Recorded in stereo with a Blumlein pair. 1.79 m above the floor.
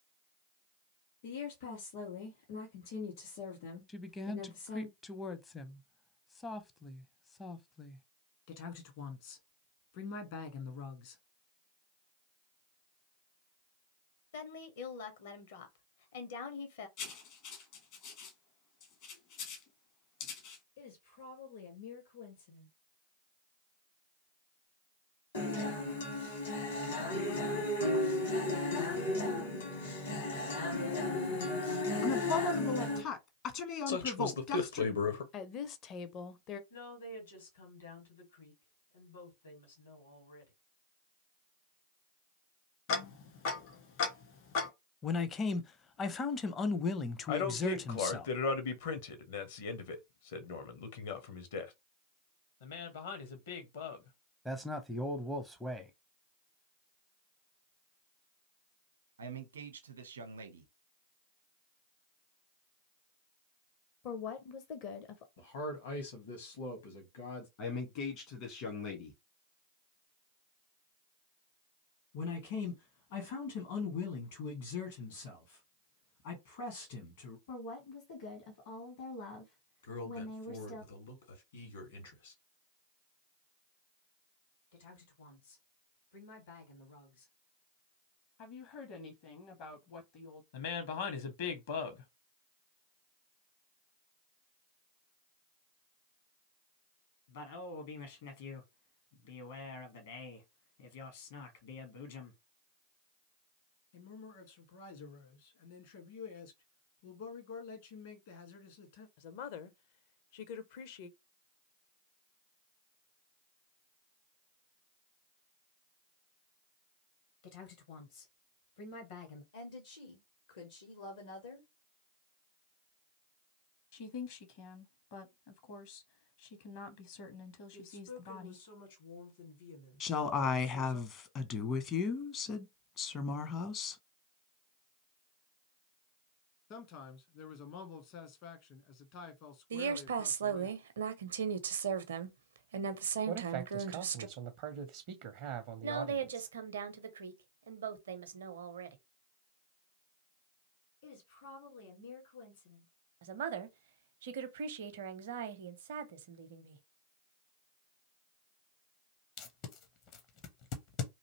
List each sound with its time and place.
1.2 s a woman speaking: 55° left, 1.7 m
3.9 s a woman speaking: 15° left, 0.6 m
8.5 s a woman speaking: 45° left, 1.1 m
14.3 s a woman speaking: 60° left, 0.9 m
17.0 s writing: 40° left, 1.0 m
20.8 s a woman speaking: 55° left, 1.9 m
25.3 s a guitar: 65° left, 1.8 m
32.0 s a woman speaking: 40° left, 0.9 m
33.9 s a man speaking: 65° left, 1.1 m
35.3 s a woman speaking: 35° left, 0.6 m
36.7 s a woman speaking: 70° left, 1.8 m
42.9 s ticking: 50° left, 1.3 m
45.0 s a man speaking: 25° left, 0.6 m
47.3 s a man speaking: 55° left, 0.9 m
52.6 s a woman speaking: 60° left, 1.2 m
54.5 s a man speaking: 5° left, 0.5 m
59.2 s a man speaking: 70° right, 0.8 m
64.0 s a woman speaking: 40° left, 0.6 m
65.4 s a man speaking: 60° left, 1.3 m
67.6 s a man speaking: 45° left, 1.1 m
72.1 s a man speaking: 55° left, 1.3 m
77.5 s a woman speaking: 60° left, 1.4 m
79.8 s a man speaking: 65° left, 1.9 m
84.7 s a woman speaking: 70° left, 1.8 m
88.4 s a woman speaking: 45° left, 0.8 m
90.5 s a woman speaking: 55° left, 1.1 m
97.3 s a man speaking: 55° left, 1.3 m
103.9 s a man speaking: 55° left, 1.5 m
109.2 s a woman speaking: 50° left, 0.6 m
117.4 s a woman speaking: 60° left, 1.1 m
119.5 s a woman speaking: 60° left, 0.8 m
123.9 s a woman speaking: 50° left, 1.0 m
127.7 s a woman speaking: 65° left, 1.8 m
130.0 s a woman speaking: 30° left, 0.8 m
136.7 s a man speaking: 40° left, 1.0 m
139.7 s a woman speaking: 65° right, 0.6 m
143.3 s a man speaking: 50° right, 0.5 m
145.8 s a woman speaking: 65° right, 0.6 m
151.0 s a woman speaking: 60° left, 1.8 m
153.2 s a woman speaking: 60° right, 0.6 m
159.4 s tape being pulled: 40° left, 0.7 m